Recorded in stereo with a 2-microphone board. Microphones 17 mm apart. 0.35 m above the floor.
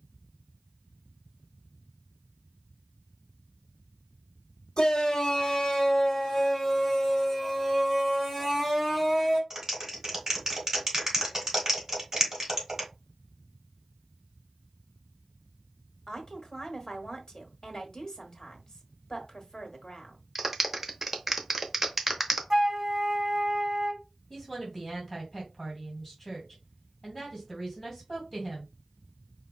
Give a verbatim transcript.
I can climb if I want to, and I do sometimes, but prefer the ground. He's one of the anti-peck party in his church, and that is the reason I spoke to him.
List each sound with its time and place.
4.8 s a shout: 45° left (ahead or behind), 1.2 m; by 9.4 s 15° right (ahead or behind), 3 m
9.5 s a clap: 30° right (ahead or behind), 3.5 m
16.1 s a woman speaking: 50° left (ahead or behind), 1.4 m
20.4 s a clap: 15° right (ahead or behind), 0.8 m
22.5 s a flute: 40° right (ahead or behind), 1.3 m
24.3 s a woman speaking: 10° left (ahead or behind), 1.9 m